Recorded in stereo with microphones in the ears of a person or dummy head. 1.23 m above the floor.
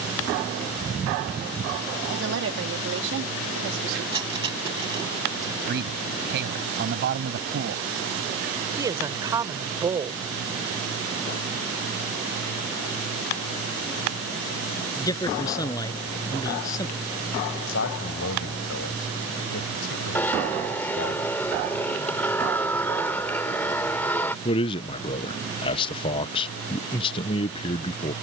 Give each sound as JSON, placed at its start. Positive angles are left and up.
{"t": 2.1, "sound": "a woman speaking", "side_deg": -70}
{"t": 4.1, "sound": "cutlery clinking", "side_deg": -25}
{"t": 5.7, "sound": "a man speaking", "side_deg": -65}
{"t": 8.8, "sound": "a woman speaking", "side_deg": -20}
{"t": 15.0, "sound": "a man speaking", "side_deg": 20}
{"t": 17.7, "sound": "a man speaking", "side_deg": 65}
{"t": 20.1, "sound": "a zipper", "side_deg": 10}
{"t": 24.4, "sound": "a man speaking", "side_deg": 30}